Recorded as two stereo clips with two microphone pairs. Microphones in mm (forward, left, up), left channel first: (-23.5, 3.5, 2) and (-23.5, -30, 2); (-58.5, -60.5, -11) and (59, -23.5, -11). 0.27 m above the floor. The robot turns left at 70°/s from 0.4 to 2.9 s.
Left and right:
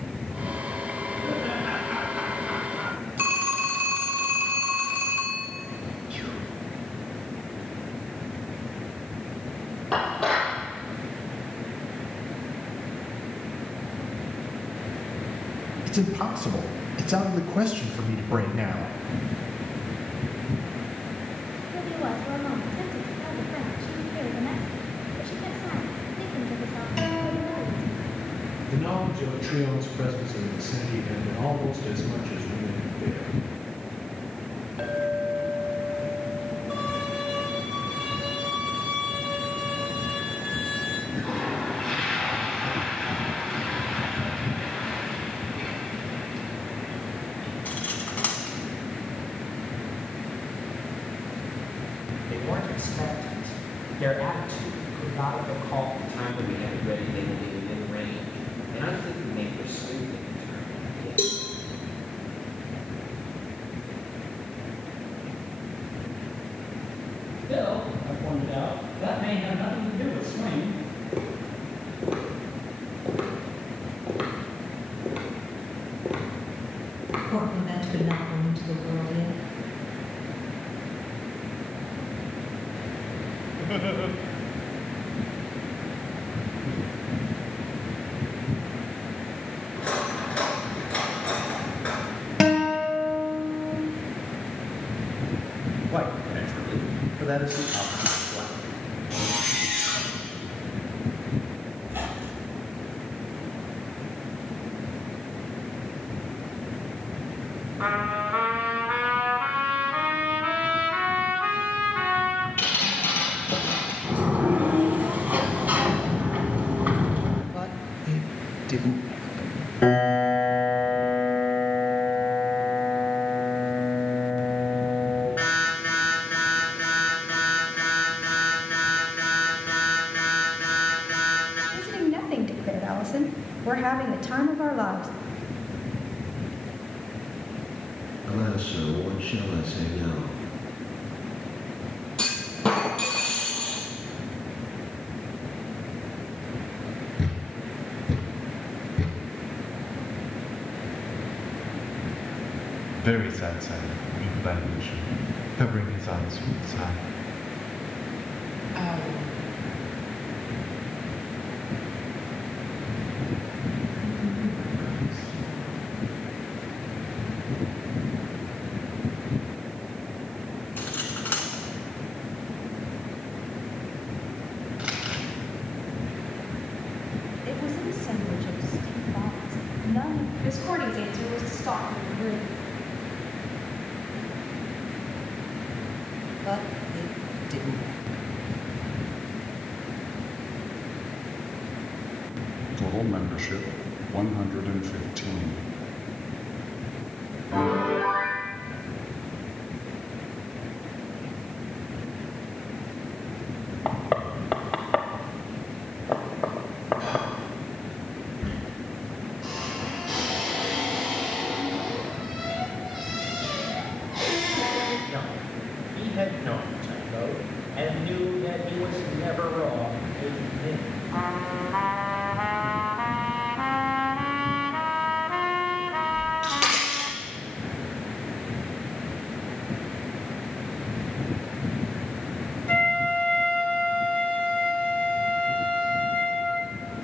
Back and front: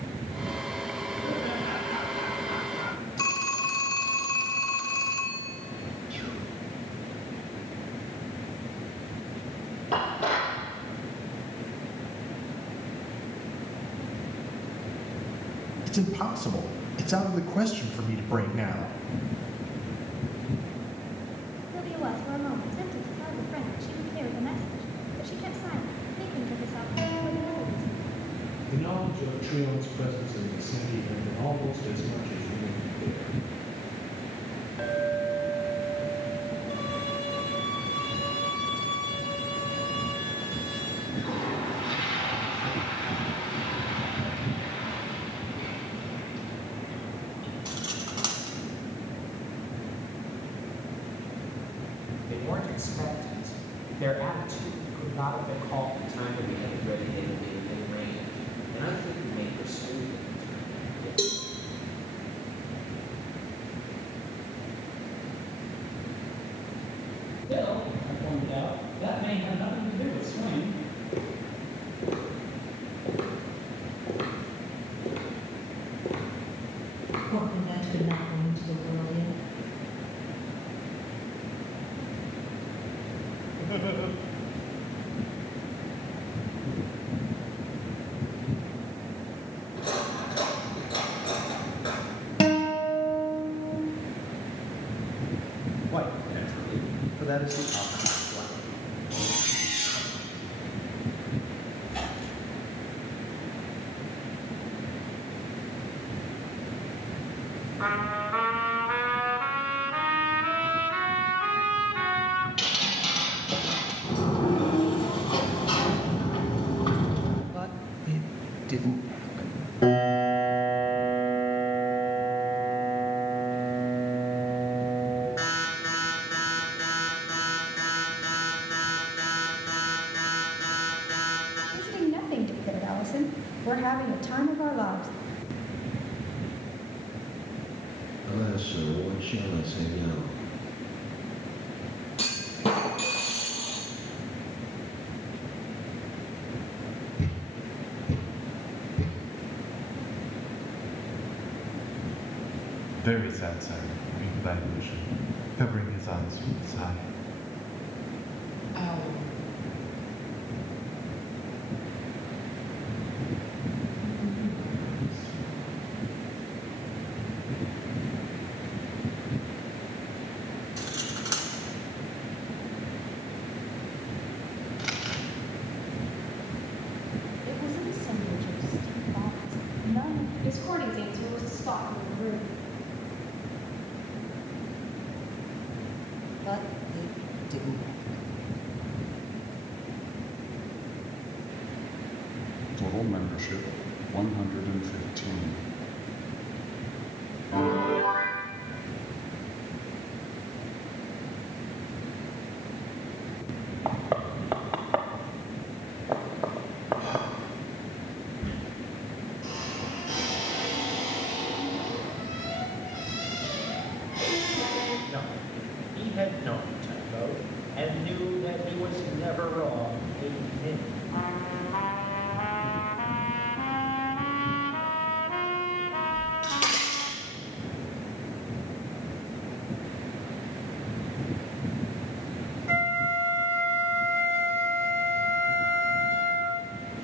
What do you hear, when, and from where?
1.2 s laughter: 90° right, 3.5 m; by 3.0 s 150° left, 3.5 m
3.2 s a phone ringing: 105° right, 1.5 m
6.1 s whispering: 65° right, 1.6 m
9.9 s dishes clattering: 175° left, 6 m
15.9 s a man speaking: 80° right, 1.0 m
21.7 s a woman speaking: 110° left, 1.0 m
27.0 s a guitar: 160° left, 2 m
28.7 s a man speaking: straight behind, 5 m
34.8 s a clink: 60° right, 1.4 m
36.7 s a violin: 150° right, 2.5 m
41.1 s a toilet flushing: 165° left, 2 m
47.6 s cutlery clinking: 65° left, 1.1 m
52.3 s a man speaking: 130° left, 2.5 m
56.0 s a man speaking: 140° left, 3 m
61.2 s a cowbell: 115° left, 4 m
67.5 s a man speaking: 160° left, 5 m
71.1 s tapping: 145° right, 1.9 m
77.3 s a woman speaking: 170° right, 5 m
83.6 s laughter: 160° left, 1.1 m
89.8 s cutlery clinking: 150° left, 2.5 m
92.4 s a guitar: 165° right, 2.0 m
95.9 s a man speaking: 170° right, 1.9 m
97.5 s cutlery clinking: 130° right, 3 m
99.1 s a zipper: 170° left, 5.5 m
101.8 s a squeak: 85° right, 1.5 m
107.8 s a trumpet: 60° right, 1.4 m
112.6 s dripping: 105° left, 2 m
114.0 s a sliding door: 120° right, 1.0 m
117.5 s a woman speaking: 75° left, 0.9 m
119.8 s a piano: 145° left, 2.5 m
125.4 s an alarm: 130° left, 4 m
131.7 s a woman speaking: 140° right, 1.2 m
138.3 s a man speaking: 150° left, 2.5 m
142.2 s a clunk: 160° left, 1.7 m
147.2 s a thud: straight behind, 1.6 m
153.0 s a man speaking: 140° left, 1.2 m
158.7 s a woman speaking: 140° right, 2 m
164.0 s a woman speaking: 165° right, 3.5 m
170.8 s cutlery clinking: 75° left, 1.4 m
174.8 s crumpling: 75° right, 1.8 m
177.4 s a woman speaking: 40° left, 1.2 m
180.4 s a woman speaking: 175° left, 1.8 m
186.4 s a woman speaking: straight behind, 1.3 m
192.8 s a man speaking: 155° right, 1.3 m
197.5 s a piano: 175° left, 6 m
203.8 s knocking: 65° left, 0.9 m
207.0 s whispering: straight behind, 5 m
208.4 s a squeak: 175° right, 3 m
215.1 s a man speaking: 70° right, 1.4 m
221.1 s a trumpet: 160° right, 0.7 m
226.1 s a crack: 165° right, 5.5 m
232.7 s a flute: 85° left, 1.1 m